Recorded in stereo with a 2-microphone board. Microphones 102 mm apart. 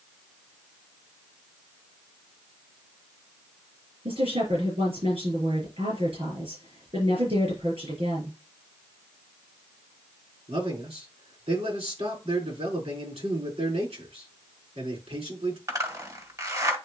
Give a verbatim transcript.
Mister Shepherd had once mentioned the word advertise, but never dared approach it again. Loving us, they let us stop their developing in tune with their natures, and they've patiently...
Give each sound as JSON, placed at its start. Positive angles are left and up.
{"t": 4.0, "sound": "a woman speaking", "side_deg": -70, "distance_m": 5.0}
{"t": 10.5, "sound": "a man speaking", "side_deg": -70, "distance_m": 5.0}
{"t": 15.7, "sound": "a zipper", "side_deg": -35, "distance_m": 1.7}